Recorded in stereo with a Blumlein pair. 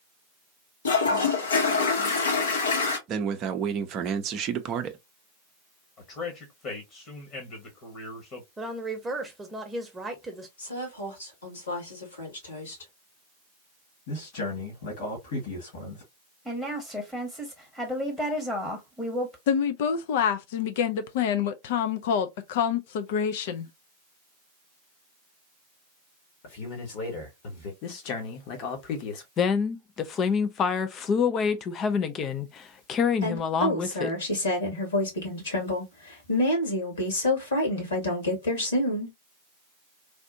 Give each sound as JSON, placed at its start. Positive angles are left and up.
{"t": 0.8, "sound": "a toilet flushing", "azimuth_deg": 65, "distance_m": 0.9}
{"t": 3.1, "sound": "a man speaking", "azimuth_deg": -30, "distance_m": 0.6}
{"t": 6.0, "sound": "a man speaking", "azimuth_deg": 35, "distance_m": 1.3}
{"t": 8.6, "sound": "a woman speaking", "azimuth_deg": -15, "distance_m": 1.0}
{"t": 10.6, "sound": "a woman speaking", "azimuth_deg": 70, "distance_m": 2.0}
{"t": 14.1, "sound": "a man speaking", "azimuth_deg": 55, "distance_m": 1.9}
{"t": 16.4, "sound": "a woman speaking", "azimuth_deg": 10, "distance_m": 1.1}
{"t": 19.5, "sound": "a woman speaking", "azimuth_deg": 50, "distance_m": 0.5}
{"t": 26.4, "sound": "a man speaking", "azimuth_deg": 50, "distance_m": 1.4}
{"t": 27.8, "sound": "a man speaking", "azimuth_deg": 40, "distance_m": 1.1}
{"t": 29.4, "sound": "a woman speaking", "azimuth_deg": 30, "distance_m": 0.5}
{"t": 33.2, "sound": "a woman speaking", "azimuth_deg": 65, "distance_m": 2.0}